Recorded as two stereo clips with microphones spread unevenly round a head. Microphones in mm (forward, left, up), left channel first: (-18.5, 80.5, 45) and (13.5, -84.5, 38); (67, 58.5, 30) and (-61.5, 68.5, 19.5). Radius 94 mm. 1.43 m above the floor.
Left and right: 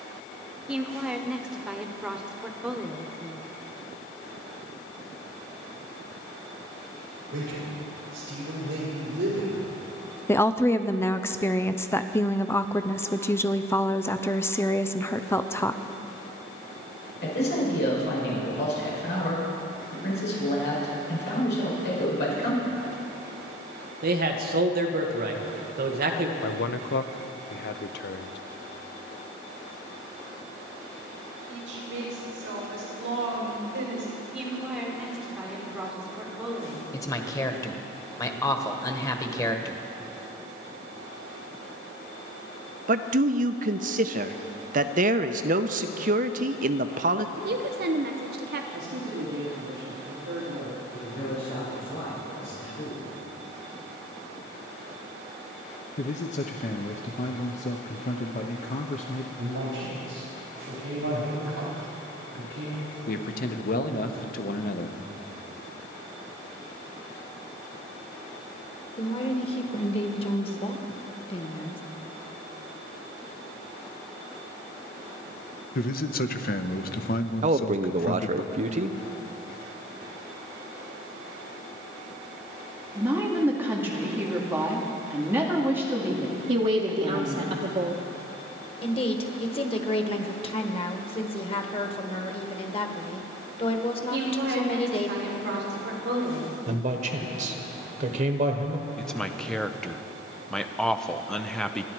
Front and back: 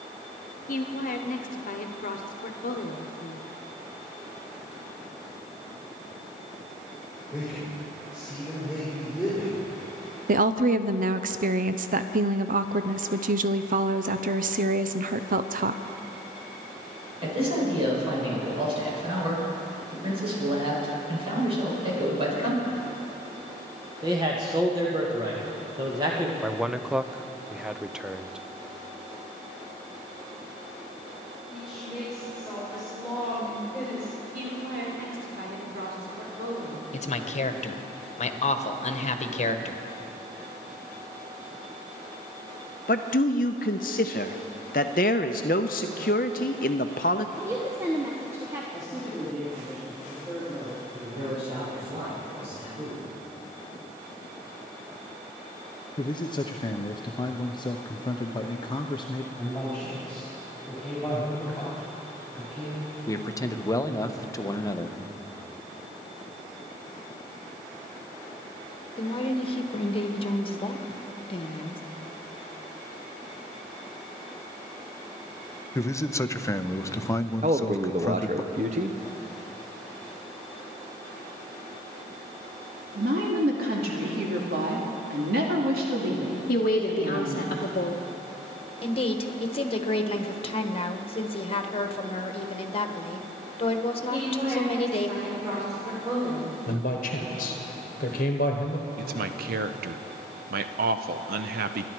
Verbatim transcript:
The entire next buying process portfolio with me. They all three of them now experienced that feeling of awkwardness which usually follows after a serious and heartfelt talk. At this idea of finding the lost half hour, the princess laughed and found herself echoed by the company. They had sold their birthright, though exactly by one o'clock we had returned. Each makes itself as long as the entire next buying process portfolio. It's my character, my awful, unhappy character. But do you consider that there is no security in the polity? You could send a message to Captain. To visit such a family is to find oneself confronted by incongruous emotions. We have pretended well enough to one another. Kemarin isi kurang jam dua dengan. To visit such a family is to find oneself confronted by the water of beauty. When I am in the country, he replied, I never wish to leave it. He waited the onset of the bowl. Indeed, it seemed a great length of time now since he had heard from her even in that way, though it was not too so many days. And by chance, there came by him. It's my character, my awful, unhappy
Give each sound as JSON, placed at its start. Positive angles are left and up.
{"t": 0.7, "sound": "a woman speaking", "azimuth_deg": 5, "distance_m": 1.0}
{"t": 7.3, "sound": "a man speaking", "azimuth_deg": -100, "distance_m": 5.5}
{"t": 10.3, "sound": "a woman speaking", "azimuth_deg": 180, "distance_m": 0.5}
{"t": 17.2, "sound": "a man speaking", "azimuth_deg": 130, "distance_m": 6.5}
{"t": 24.0, "sound": "a man speaking", "azimuth_deg": -115, "distance_m": 1.5}
{"t": 26.4, "sound": "a man speaking", "azimuth_deg": 95, "distance_m": 0.8}
{"t": 31.5, "sound": "a woman speaking", "azimuth_deg": -100, "distance_m": 6.0}
{"t": 34.3, "sound": "a woman speaking", "azimuth_deg": -165, "distance_m": 4.0}
{"t": 36.9, "sound": "a man speaking", "azimuth_deg": 30, "distance_m": 1.3}
{"t": 42.9, "sound": "a man speaking", "azimuth_deg": -35, "distance_m": 0.6}
{"t": 47.4, "sound": "a woman speaking", "azimuth_deg": -110, "distance_m": 1.0}
{"t": 48.7, "sound": "a man speaking", "azimuth_deg": -95, "distance_m": 3.0}
{"t": 50.9, "sound": "a man speaking", "azimuth_deg": 130, "distance_m": 5.5}
{"t": 56.0, "sound": "a man speaking", "azimuth_deg": 50, "distance_m": 0.7}
{"t": 59.4, "sound": "a man speaking", "azimuth_deg": -90, "distance_m": 4.5}
{"t": 63.1, "sound": "a man speaking", "azimuth_deg": 60, "distance_m": 1.0}
{"t": 69.0, "sound": "a woman speaking", "azimuth_deg": 40, "distance_m": 1.4}
{"t": 75.8, "sound": "a man speaking", "azimuth_deg": 60, "distance_m": 0.8}
{"t": 77.4, "sound": "a man speaking", "azimuth_deg": -130, "distance_m": 0.7}
{"t": 83.0, "sound": "a woman speaking", "azimuth_deg": -160, "distance_m": 2.0}
{"t": 86.5, "sound": "a woman speaking", "azimuth_deg": -25, "distance_m": 0.9}
{"t": 88.8, "sound": "a woman speaking", "azimuth_deg": 40, "distance_m": 1.4}
{"t": 94.1, "sound": "a woman speaking", "azimuth_deg": -110, "distance_m": 4.0}
{"t": 96.7, "sound": "a man speaking", "azimuth_deg": -35, "distance_m": 1.2}
{"t": 99.0, "sound": "a man speaking", "azimuth_deg": -175, "distance_m": 0.6}